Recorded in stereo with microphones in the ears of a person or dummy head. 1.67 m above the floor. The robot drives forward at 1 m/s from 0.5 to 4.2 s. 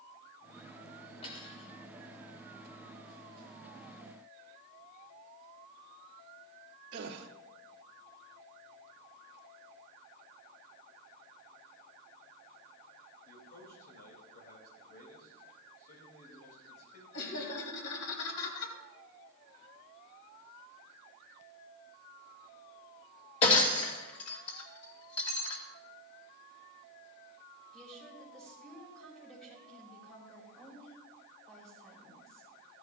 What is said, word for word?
You approach tonight perhaps the greatest, certainly the most conspicuous. He assured that the spirit of contradiction can be conquered only by silence.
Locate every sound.
1.2 s cutlery clinking: 35° left (ahead or behind), 3 m; by 1.7 s 40° left (ahead or behind), 2.5 m
6.9 s a gasp: 70° right (ahead or behind), 1.5 m
13.2 s a man speaking: 50° left (ahead or behind), 4 m
17.1 s laughter: 60° left (ahead or behind), 4.5 m
23.4 s breaking glass: 35° left (ahead or behind), 3 m
27.7 s a woman speaking: centre (ahead or behind), 5 m